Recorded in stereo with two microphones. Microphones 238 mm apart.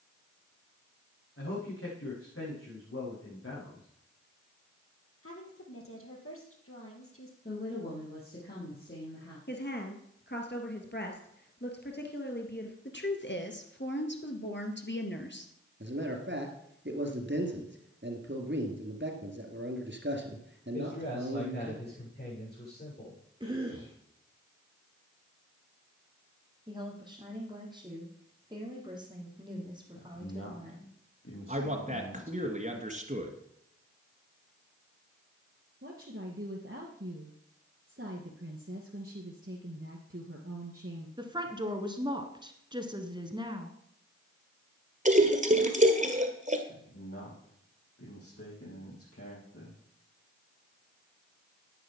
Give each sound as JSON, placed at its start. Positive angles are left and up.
{"t": 1.4, "sound": "a man speaking", "side_deg": 65, "distance_m": 6.5}
{"t": 5.2, "sound": "a woman speaking", "side_deg": 65, "distance_m": 3.0}
{"t": 7.5, "sound": "a woman speaking", "side_deg": 40, "distance_m": 3.5}
{"t": 9.5, "sound": "a woman speaking", "side_deg": 45, "distance_m": 2.0}
{"t": 12.8, "sound": "a woman speaking", "side_deg": 50, "distance_m": 1.7}
{"t": 15.8, "sound": "a man speaking", "side_deg": -50, "distance_m": 2.5}
{"t": 20.7, "sound": "a man speaking", "side_deg": 45, "distance_m": 8.5}
{"t": 23.4, "sound": "a cough", "side_deg": -20, "distance_m": 2.0}
{"t": 26.7, "sound": "a woman speaking", "side_deg": -20, "distance_m": 3.5}
{"t": 29.9, "sound": "a man speaking", "side_deg": 60, "distance_m": 3.0}
{"t": 31.5, "sound": "a man speaking", "side_deg": -30, "distance_m": 1.6}
{"t": 35.8, "sound": "a woman speaking", "side_deg": -55, "distance_m": 1.9}
{"t": 41.2, "sound": "a woman speaking", "side_deg": -20, "distance_m": 1.3}
{"t": 45.0, "sound": "a splash", "side_deg": -35, "distance_m": 1.6}
{"t": 46.7, "sound": "a man speaking", "side_deg": 75, "distance_m": 5.5}